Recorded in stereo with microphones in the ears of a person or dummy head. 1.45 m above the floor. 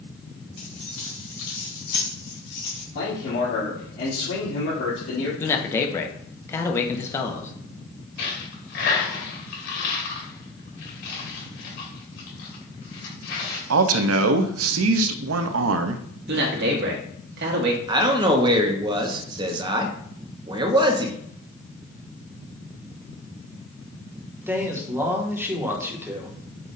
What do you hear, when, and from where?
0.6 s keys jangling: 65° left (ahead or behind), 1.4 m; by 2.9 s 60° left (ahead or behind), 2 m
3.0 s a man speaking: 70° left (ahead or behind), 2.5 m
5.4 s a man speaking: 20° left (ahead or behind), 0.8 m
8.2 s a dropped coin: 60° left (ahead or behind), 2.0 m
13.7 s a man speaking: 80° right, 0.5 m
16.3 s a man speaking: 60° right (ahead or behind), 1.4 m
17.9 s a man speaking: 25° right (ahead or behind), 0.9 m
24.5 s a man speaking: 10° right (ahead or behind), 1.1 m